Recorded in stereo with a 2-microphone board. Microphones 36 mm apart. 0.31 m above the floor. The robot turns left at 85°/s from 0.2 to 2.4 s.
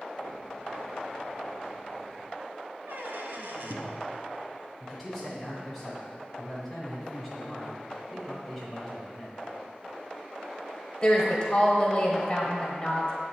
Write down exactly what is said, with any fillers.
The two sat down at their supper, and by the time they had finished their wine, they thought they should lie down in bed. There is the tall lily in the fountain that nods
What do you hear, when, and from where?
2.9 s a squeak: 80° right, 0.5 m
4.8 s a man speaking: 5° left (ahead or behind), 0.9 m
11.0 s a woman speaking: 25° left (ahead or behind), 1.0 m